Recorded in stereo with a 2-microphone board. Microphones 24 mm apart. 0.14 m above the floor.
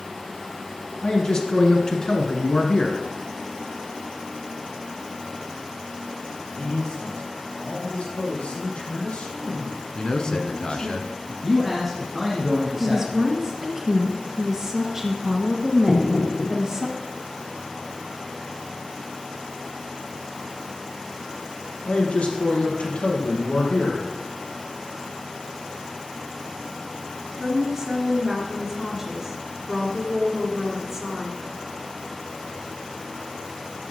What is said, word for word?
I am just going up to tell her you are here. You know, said Natasha. You asked if I am going to There was once a king who was such an honorable man that he su- I am just going up to tell her you are here. Turning slowly back on his haunches, Robbie rolled over on its side.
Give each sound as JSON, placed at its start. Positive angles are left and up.
{"t": 1.0, "sound": "a man speaking", "side_deg": 35, "distance_m": 1.5}
{"t": 6.5, "sound": "a man speaking", "side_deg": 75, "distance_m": 5.0}
{"t": 9.9, "sound": "a man speaking", "side_deg": 35, "distance_m": 1.3}
{"t": 11.4, "sound": "a man speaking", "side_deg": -5, "distance_m": 2.0}
{"t": 12.8, "sound": "a woman speaking", "side_deg": -25, "distance_m": 1.5}
{"t": 15.9, "sound": "knocking", "side_deg": 70, "distance_m": 6.5}
{"t": 21.9, "sound": "a man speaking", "side_deg": 70, "distance_m": 3.5}
{"t": 27.4, "sound": "a woman speaking", "side_deg": -25, "distance_m": 1.8}